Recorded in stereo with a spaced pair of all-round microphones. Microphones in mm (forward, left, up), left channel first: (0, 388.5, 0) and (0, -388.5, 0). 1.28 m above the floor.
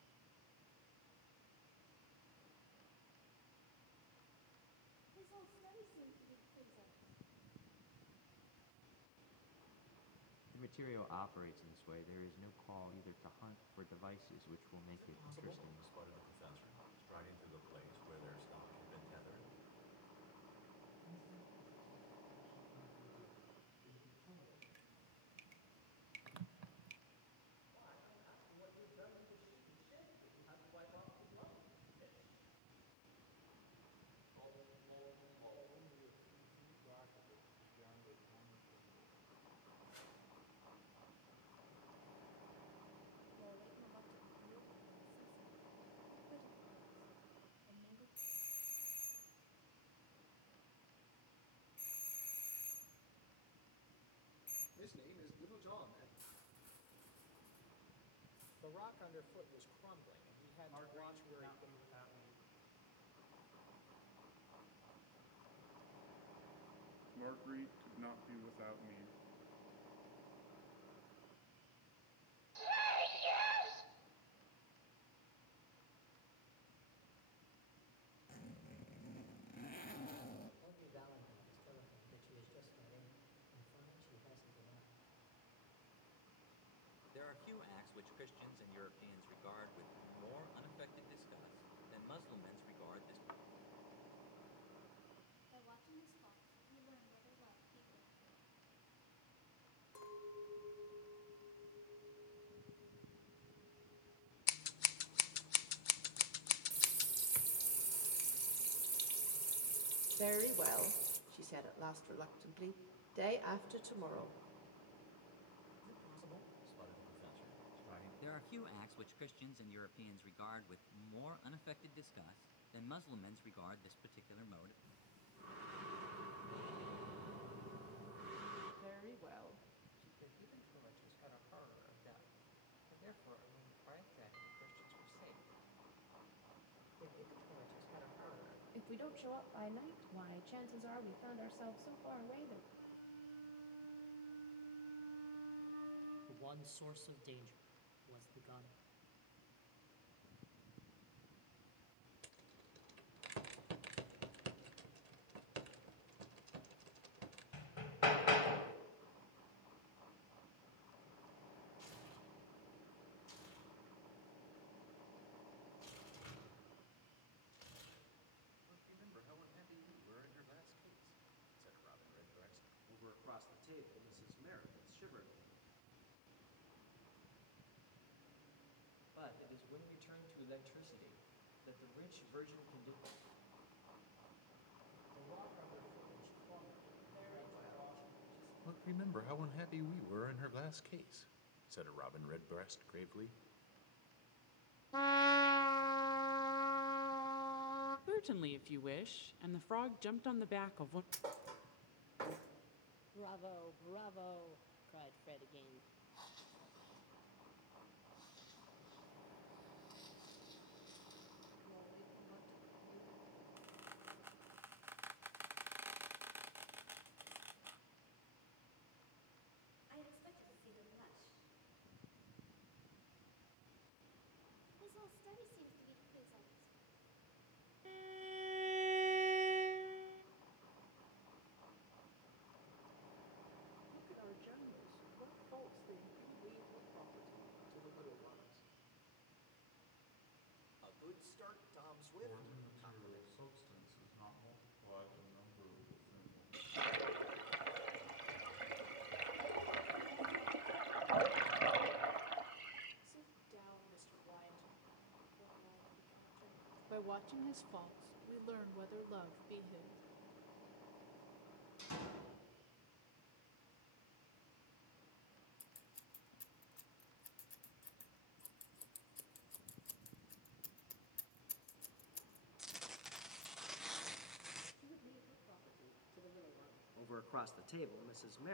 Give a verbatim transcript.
His whole study seems to be pleasing. The material operates in this way. There is no call either to hunt for devices which will make it interesting. I spotted a professor striding through the place where their stock had been tethered. His name is Little John. The rock underfoot was crumbling, and he had to watch where he could. Marguerite could not be without me. Audrey Valentine is telephoned that she has just got in and finds she hasn't arrived. There are few acts which Christians and Europeans regard with more unaffected disgust than Muslims regard this. By watching this box, we learn whether love equals hate. Very well, she said at last reluctantly. Day after tomorrow. Is it possible? Sputtered the professor. Striding. There are few acts which Christians and Europeans regard with more unaffected disgust than Muslims regard this particular mode. Very well. The heathen religions had a horror of death, and therefore it remained quite that the Christians were safe. The heathen religions had a horror. If we don't show up by night, why, chances are we found ourselves so far away that the one source of danger was the gun. Across the table, Missus Meredith shivered. But it is when we turn to electricity that the rich virgin condition. The rock underfoot was crumbling. Very well. But remember how unhappy we were in her last case, said a robin redbreast gravely. Certainly, if you wish. And the frog jumped on the back of one. Bravo, bravo, cried Fred again. I had expected to see her blush. His whole study seems to be pleasant. Generals, what faults they do leave with property to the little ones. A good start, Tom Swift. Or the material substance is not multiplied the number within one. Sit down, Mister White. By watching his faults, we learn whether love be his. Over across the table, Missus Meredith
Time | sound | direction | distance
5.2 | a woman speaking | 85° right | 2.5 m
10.5 | a man speaking | 30° left (ahead or behind) | 0.6 m
15.0 | a man speaking | 65° left (ahead or behind) | 3.5 m
21.0 | a man speaking | centre (ahead or behind) | 9 m
24.6 | dripping | 55° right (ahead or behind) | 1.0 m
27.7 | a man speaking | 40° left (ahead or behind) | 6 m
34.4 | singing | 25° right (ahead or behind) | 6 m
35.7 | a man speaking | 80° right | 4 m
39.9 | a whoosh | 40° left (ahead or behind) | 4 m
43.4 | a woman speaking | 45° right (ahead or behind) | 2.5 m
48.2 | a doorbell | 15° left (ahead or behind) | 0.6 m
54.8 | a man speaking | 15° left (ahead or behind) | 3.5 m
56.2 | cutlery clinking | 65° left (ahead or behind) | 8.5 m
58.6 | a man speaking | 70° left (ahead or behind) | 1.2 m
60.7 | a man speaking | 30° right (ahead or behind) | 9 m
67.2 | a man speaking | 15° right (ahead or behind) | 1.6 m
72.5 | a scream | 55° right (ahead or behind) | 1.5 m
78.3 | a zipper | 10° left (ahead or behind) | 1.3 m
80.6 | a man speaking | 80° left | 3 m
87.1 | a man speaking | 80° left | 1.3 m
93.3 | a thud | 25° left (ahead or behind) | 1.0 m
95.5 | a woman speaking | 25° left (ahead or behind) | 3 m
100.0 | a clink | 55° left (ahead or behind) | 2 m
104.5 | scissors | 85° left | 0.7 m
106.7 | a running tap | 70° right (ahead or behind) | 1.6 m
110.2 | a woman speaking | 60° right (ahead or behind) | 2 m
115.8 | a man speaking | 55° right (ahead or behind) | 5.5 m
118.2 | a man speaking | 25° left (ahead or behind) | 0.6 m
124.8 | breathing | 70° right (ahead or behind) | 7.5 m
128.8 | a woman speaking | centre (ahead or behind) | 2.5 m
130.2 | a man speaking | 45° left (ahead or behind) | 2 m
134.3 | a bell | 50° right (ahead or behind) | 4 m
137.0 | a man speaking | 75° right (ahead or behind) | 4.5 m
138.7 | a woman speaking | 40° right (ahead or behind) | 1.3 m
142.7 | a flute | 30° left (ahead or behind) | 6 m
146.3 | a man speaking | 25° right (ahead or behind) | 1.1 m
152.2 | a rattle | 55° right (ahead or behind) | 1.3 m
157.5 | hammering | 35° left (ahead or behind) | 1.5 m
161.8 | tearing paper | 50° left (ahead or behind) | 6.5 m
168.7 | a man speaking | 45° right (ahead or behind) | 2.5 m
172.9 | a man speaking | 20° right (ahead or behind) | 3 m
179.2 | a man speaking | 40° left (ahead or behind) | 2.5 m
183.0 | a snare drum | 70° right (ahead or behind) | 2.5 m
185.2 | a man speaking | 10° right (ahead or behind) | 8 m
187.1 | a woman speaking | 30° left (ahead or behind) | 6 m
188.7 | a man speaking | 60° left (ahead or behind) | 0.9 m
194.9 | a trumpet | 5° left (ahead or behind) | 0.7 m
198.1 | a woman speaking | 75° left (ahead or behind) | 0.6 m
201.1 | a thud | 70° right (ahead or behind) | 1.9 m
203.1 | a woman speaking | 10° left (ahead or behind) | 0.6 m
206.1 | breathing | 5° left (ahead or behind) | 3 m
211.7 | a woman speaking | 50° right (ahead or behind) | 3 m
213.6 | a squeak | 5° right (ahead or behind) | 0.6 m
219.9 | a woman speaking | 50° right (ahead or behind) | 8 m
224.8 | a woman speaking | 75° right (ahead or behind) | 2.5 m
227.8 | a violin | 10° right (ahead or behind) | 0.6 m
233.9 | a woman speaking | 70° right (ahead or behind) | 1.9 m
236.2 | a woman speaking | 80° right | 3.5 m
240.8 | a man speaking | 85° right | 2.5 m
242.2 | a man speaking | 20° left (ahead or behind) | 5 m
246.5 | a toilet flushing | 40° right (ahead or behind) | 1.2 m
253.0 | a woman speaking | 65° right (ahead or behind) | 3.5 m
256.9 | a woman speaking | 75° right (ahead or behind) | 1.1 m
261.8 | a door slam | 20° left (ahead or behind) | 7 m
265.6 | scissors | 55° left (ahead or behind) | 1.3 m
272.6 | tearing paper | centre (ahead or behind) | 0.8 m
274.8 | a woman speaking | 15° left (ahead or behind) | 3.5 m
277.0 | a man speaking | 20° left (ahead or behind) | 1.2 m